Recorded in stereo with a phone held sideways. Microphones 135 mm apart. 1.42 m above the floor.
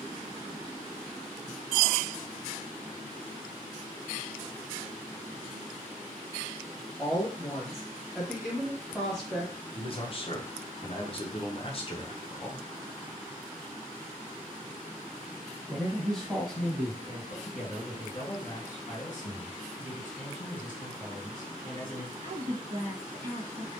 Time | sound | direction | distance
7.0 | a woman speaking | centre (ahead or behind) | 1.7 m
9.8 | a man speaking | 40° left (ahead or behind) | 0.7 m
15.7 | a man speaking | 5° left (ahead or behind) | 1.4 m
17.1 | a man speaking | 55° left (ahead or behind) | 1.7 m
22.2 | a woman speaking | 65° right (ahead or behind) | 1.6 m